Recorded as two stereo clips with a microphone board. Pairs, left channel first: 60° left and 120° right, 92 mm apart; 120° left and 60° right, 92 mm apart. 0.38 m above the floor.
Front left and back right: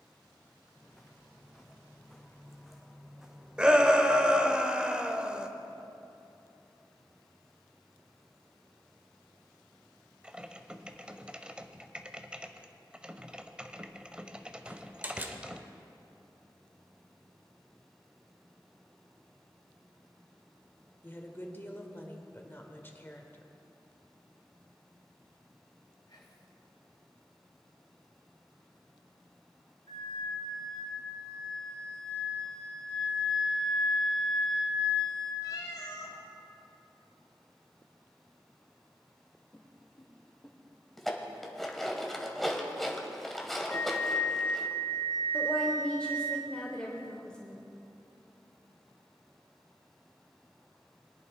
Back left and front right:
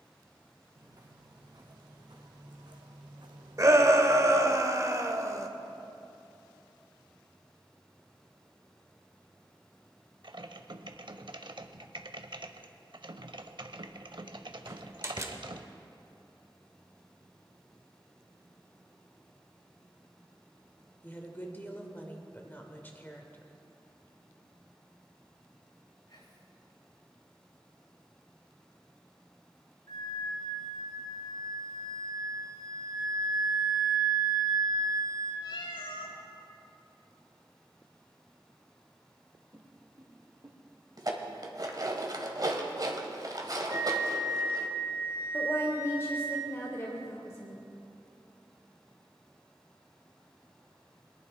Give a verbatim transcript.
You had a good deal of money, but not much character. But why didn't you sleep now that everything was in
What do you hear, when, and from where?
0.8 s footsteps: 15° right, 2.5 m; by 4.6 s 70° right, 0.9 m
3.6 s a shout: 45° right, 1.0 m
10.2 s typing on a keyboard: 45° right, 0.6 m
14.7 s a door slam: 70° right, 1.0 m
21.0 s a woman speaking: 80° left, 1.3 m
26.1 s whispering: 90° left, 4.5 m
29.9 s a flute: 85° left, 3 m
35.4 s a cat meowing: 100° left, 5 m
39.5 s footsteps: 5° right, 3 m; by 40.6 s 15° right, 2.5 m
41.0 s dishes clattering: 25° right, 1.2 m
43.7 s a flute: 25° right, 3.5 m
45.3 s a woman speaking: 125° left, 1.2 m